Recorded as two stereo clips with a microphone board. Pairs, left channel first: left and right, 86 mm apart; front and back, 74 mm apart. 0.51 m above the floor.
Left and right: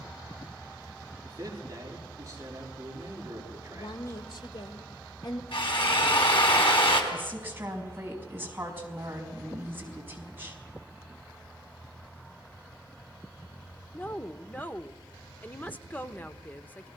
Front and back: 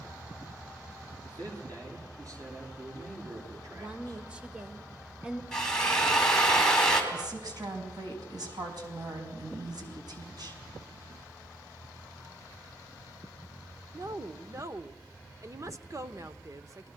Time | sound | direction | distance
1.2 | a man speaking | 145° right | 7.5 m
3.7 | a woman speaking | 105° left | 2 m
5.5 | a drill | 80° left | 4 m
7.1 | a woman speaking | 155° right | 4.5 m
13.9 | a woman speaking | 155° left | 1.0 m